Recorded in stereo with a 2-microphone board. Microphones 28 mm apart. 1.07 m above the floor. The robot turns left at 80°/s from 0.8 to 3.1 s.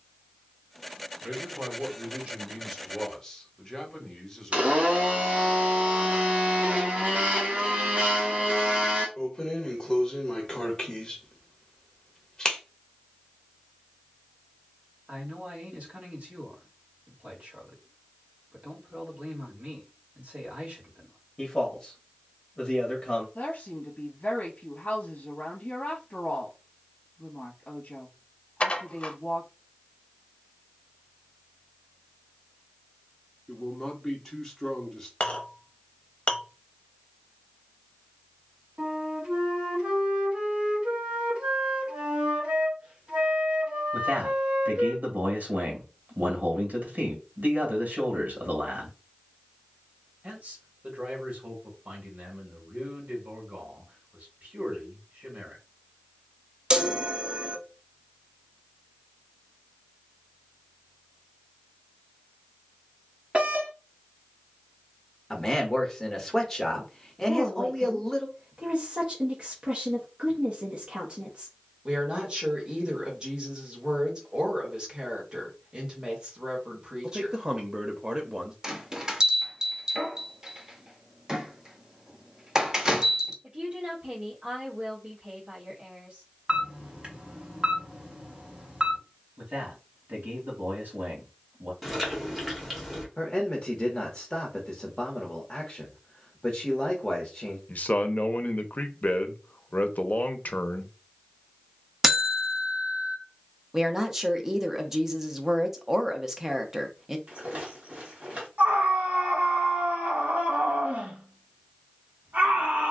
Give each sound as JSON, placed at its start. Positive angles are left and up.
{"t": 1.2, "sound": "a man speaking", "azimuth_deg": -50, "distance_m": 1.2}
{"t": 4.5, "sound": "a blender", "side_deg": -45, "distance_m": 1.0}
{"t": 9.2, "sound": "keys jangling", "side_deg": 20, "distance_m": 1.0}
{"t": 15.1, "sound": "a man speaking", "side_deg": -50, "distance_m": 1.5}
{"t": 21.4, "sound": "a man speaking", "side_deg": 25, "distance_m": 1.0}
{"t": 23.4, "sound": "a woman speaking", "side_deg": 45, "distance_m": 0.8}
{"t": 28.6, "sound": "dishes clattering", "side_deg": 40, "distance_m": 0.7}
{"t": 33.5, "sound": "a man speaking", "side_deg": 5, "distance_m": 0.7}
{"t": 35.2, "sound": "a clink", "side_deg": 45, "distance_m": 0.8}
{"t": 38.8, "sound": "a flute", "side_deg": -45, "distance_m": 1.9}
{"t": 43.9, "sound": "a man speaking", "side_deg": -70, "distance_m": 1.5}
{"t": 50.2, "sound": "a man speaking", "side_deg": -65, "distance_m": 1.4}
{"t": 56.7, "sound": "a chime", "side_deg": -25, "distance_m": 0.5}
{"t": 63.3, "sound": "a doorbell", "side_deg": -40, "distance_m": 0.8}
{"t": 65.3, "sound": "a man speaking", "side_deg": 10, "distance_m": 1.0}
{"t": 67.3, "sound": "a woman speaking", "side_deg": -40, "distance_m": 0.8}
{"t": 71.8, "sound": "a woman speaking", "side_deg": -25, "distance_m": 1.3}
{"t": 77.0, "sound": "a man speaking", "side_deg": -25, "distance_m": 0.5}
{"t": 78.6, "sound": "a bell", "side_deg": -25, "distance_m": 0.6}
{"t": 83.4, "sound": "a woman speaking", "side_deg": -35, "distance_m": 1.3}
{"t": 86.5, "sound": "a camera shutter", "side_deg": -30, "distance_m": 1.1}
{"t": 89.4, "sound": "a man speaking", "side_deg": -70, "distance_m": 1.2}
{"t": 91.8, "sound": "chewing", "side_deg": -5, "distance_m": 1.1}
{"t": 93.2, "sound": "a man speaking", "side_deg": 20, "distance_m": 0.8}
{"t": 97.7, "sound": "a man speaking", "side_deg": 60, "distance_m": 0.5}
{"t": 102.0, "sound": "a buzzer", "side_deg": -10, "distance_m": 0.7}
{"t": 103.7, "sound": "a woman speaking", "side_deg": -10, "distance_m": 0.6}
{"t": 107.3, "sound": "a rattle", "side_deg": -45, "distance_m": 1.4}
{"t": 108.6, "sound": "a scream", "side_deg": -65, "distance_m": 1.2}